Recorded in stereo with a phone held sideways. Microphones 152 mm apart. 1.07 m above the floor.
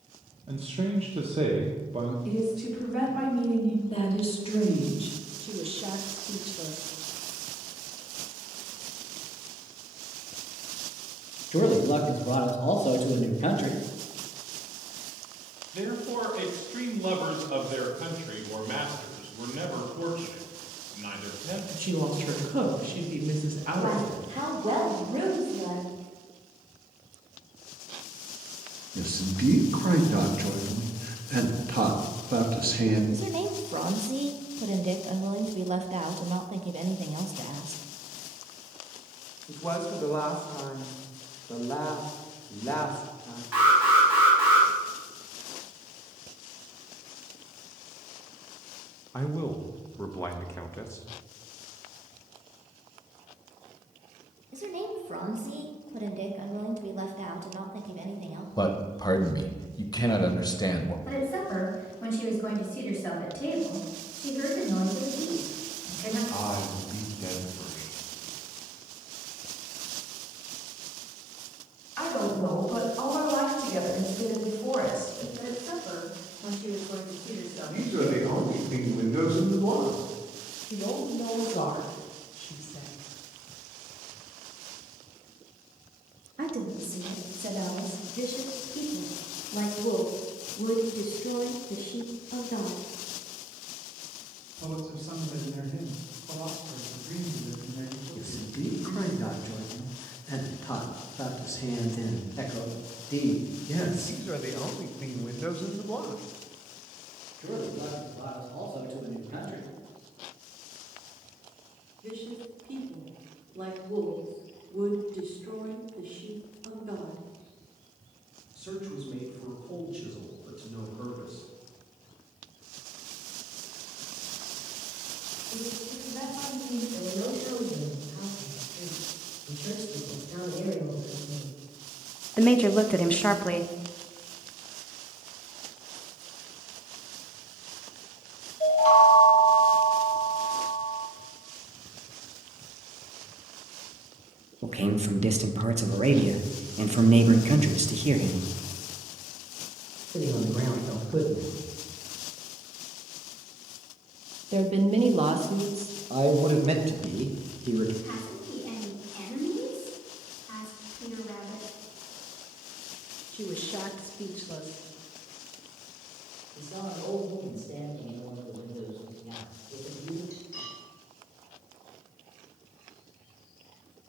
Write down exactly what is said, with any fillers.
And strange to say, by it is to prevent my meeting you. That is strange. She was shocked, speechless. Surely luck has brought us also to a new country. Therefore, extreme lovers of their country or masters were never fortunate. Neither can. She lost her cook. She'd be Missus Allerton. How well Ruth led. Yes, indeed, cried Dot joyfully, and Tot clapped his hand. Is her name Phronsie? Put in Dick, unwilling to be left out and not thinking of anything else to ask. It was for the last time. The last, last time. I will, replied the Countess. Is her name Phronsie? Put in Dick, unwilling to be left out and not thinking of anything else. But, pardon me, you cannot understand what... But at supper, when she was going to seat herself at table, she heard the noise of feet. And not... I will be dead first. I don't know, but all our lives together has been in the forest. But at supper, when she was going to seat herself... These are the only big windows in the water. The old Noah's Ark, she said. I didn't see it, said Alice. Vicious people, like wolves, would destroy the sheep of God. Poets have sung it in their hymns. Philosophers have dreamed of it in their books. Yes, indeed, cried Dot joyfully, and Tot clapped his hands and echoed, indeed, yes. These are the only clean windows in the block. Surely luck has brought us also to a new country. Vicious people, like wolves, would destroy the sheep of God. Search was made for a cold chisel, but to no purpose. It was to prevent my meeting there were no children in the house in the street. The church people found Ariel with his name. The Major looked at him sharply. Came from distant parts of Arabia and from neighboring countries to hear him. Sitting on the ground felt good. There have been many lawsuits. I would have meant to be. He would. Hasn't he any enemies? Asked Peter Rabbit. She was shocked, speechless. He saw an old woman standing in one of the windows looking out with a beautiful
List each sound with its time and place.
0.5 s a man speaking: 40° right (ahead or behind), 0.6 m
2.2 s a woman speaking: centre (ahead or behind), 2.5 m
3.9 s a woman speaking: 40° left (ahead or behind), 1.4 m
5.4 s a woman speaking: 40° right (ahead or behind), 0.8 m
11.5 s a man speaking: 50° left (ahead or behind), 0.9 m
15.7 s a man speaking: 60° right (ahead or behind), 1.1 m
21.7 s a woman speaking: 70° right (ahead or behind), 1.1 m
23.8 s a woman speaking: 45° right (ahead or behind), 1.8 m
28.9 s a man speaking: 80° right, 1.0 m
33.1 s a woman speaking: 45° right (ahead or behind), 0.6 m
39.5 s a woman speaking: 10° left (ahead or behind), 1.2 m
43.5 s an alarm: 15° right (ahead or behind), 2.5 m
49.1 s a man speaking: 20° left (ahead or behind), 0.7 m
54.5 s a woman speaking: 50° right (ahead or behind), 1.1 m
58.6 s a man speaking: 25° left (ahead or behind), 0.7 m
61.0 s a woman speaking: 15° left (ahead or behind), 3 m
66.3 s a man speaking: 20° left (ahead or behind), 1.3 m
72.0 s a woman speaking: 10° left (ahead or behind), 3 m
75.4 s a woman speaking: 60° right (ahead or behind), 2.5 m
77.7 s a man speaking: 75° right (ahead or behind), 3 m
80.7 s a woman speaking: 50° left (ahead or behind), 0.9 m
86.4 s a woman speaking: 70° right (ahead or behind), 1.4 m
88.2 s a woman speaking: 70° left (ahead or behind), 1.3 m
94.6 s a man speaking: 80° right, 3 m
98.2 s a man speaking: 20° left (ahead or behind), 1.1 m
104.0 s a man speaking: 10° left (ahead or behind), 0.7 m
107.4 s a man speaking: 70° right (ahead or behind), 2 m
112.0 s a woman speaking: 65° right (ahead or behind), 1.7 m
118.5 s a man speaking: 5° right (ahead or behind), 2.5 m
125.5 s a woman speaking: 10° left (ahead or behind), 3.5 m
126.9 s a woman speaking: 80° right, 3.5 m
132.4 s a woman speaking: 10° left (ahead or behind), 0.5 m
138.6 s a chime: 50° left (ahead or behind), 1.3 m
144.6 s a man speaking: 45° right (ahead or behind), 0.6 m
150.1 s a man speaking: 30° right (ahead or behind), 1.2 m
154.5 s a woman speaking: 45° right (ahead or behind), 0.6 m
156.1 s a man speaking: 45° right (ahead or behind), 0.8 m
158.0 s a woman speaking: 15° left (ahead or behind), 2.5 m
163.3 s a woman speaking: 10° left (ahead or behind), 0.9 m
166.6 s a man speaking: 55° right (ahead or behind), 2.5 m
170.3 s cutlery clinking: 20° left (ahead or behind), 2.5 m